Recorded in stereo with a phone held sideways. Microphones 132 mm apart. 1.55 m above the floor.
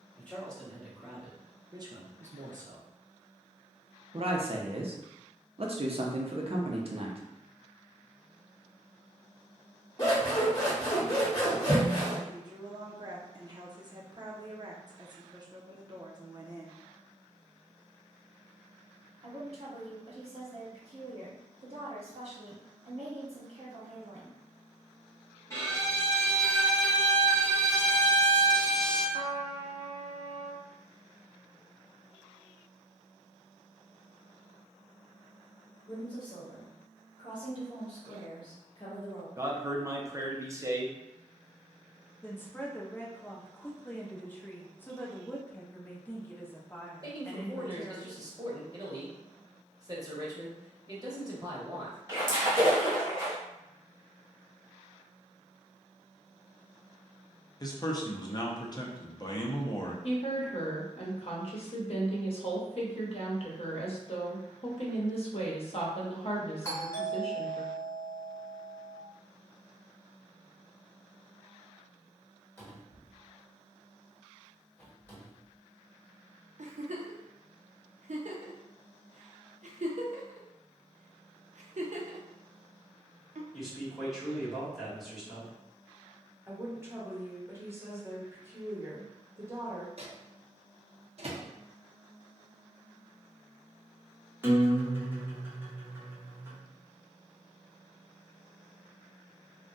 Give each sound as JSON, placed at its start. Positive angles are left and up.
{"t": 0.2, "sound": "a man speaking", "side_deg": 10, "distance_m": 1.9}
{"t": 4.1, "sound": "a man speaking", "side_deg": -50, "distance_m": 0.6}
{"t": 10.0, "sound": "scissors", "side_deg": 30, "distance_m": 1.3}
{"t": 12.3, "sound": "a woman speaking", "side_deg": -35, "distance_m": 0.7}
{"t": 19.2, "sound": "a woman speaking", "side_deg": -50, "distance_m": 1.3}
{"t": 25.5, "sound": "a violin", "side_deg": 25, "distance_m": 1.8}
{"t": 29.1, "sound": "a trumpet", "side_deg": -50, "distance_m": 0.7}
{"t": 35.9, "sound": "a woman speaking", "side_deg": 35, "distance_m": 1.3}
{"t": 39.4, "sound": "a man speaking", "side_deg": -25, "distance_m": 0.6}
{"t": 42.2, "sound": "a woman speaking", "side_deg": 15, "distance_m": 0.7}
{"t": 47.0, "sound": "a man speaking", "side_deg": -30, "distance_m": 1.0}
{"t": 52.1, "sound": "a splash", "side_deg": -20, "distance_m": 1.4}
{"t": 57.6, "sound": "a man speaking", "side_deg": 30, "distance_m": 0.6}
{"t": 60.0, "sound": "a woman speaking", "side_deg": 50, "distance_m": 0.8}
{"t": 66.6, "sound": "a doorbell", "side_deg": 20, "distance_m": 1.5}
{"t": 72.6, "sound": "a cupboard door", "side_deg": 15, "distance_m": 1.2}
{"t": 76.6, "sound": "a giggle", "side_deg": -65, "distance_m": 0.5}
{"t": 83.5, "sound": "a man speaking", "side_deg": 0, "distance_m": 1.8}
{"t": 86.5, "sound": "a woman speaking", "side_deg": -20, "distance_m": 1.0}
{"t": 90.0, "sound": "a microwave", "side_deg": -50, "distance_m": 0.6}
{"t": 94.4, "sound": "a guitar", "side_deg": -15, "distance_m": 0.8}